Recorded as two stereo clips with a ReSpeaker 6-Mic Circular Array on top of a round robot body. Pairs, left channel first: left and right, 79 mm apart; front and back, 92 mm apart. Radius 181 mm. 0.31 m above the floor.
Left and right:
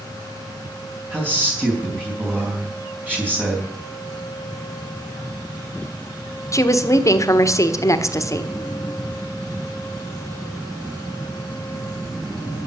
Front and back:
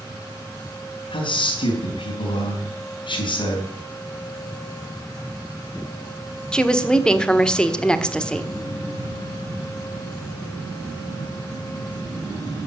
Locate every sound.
1.1 s a man speaking: 20° right, 4 m
6.5 s a woman speaking: 75° left, 1.7 m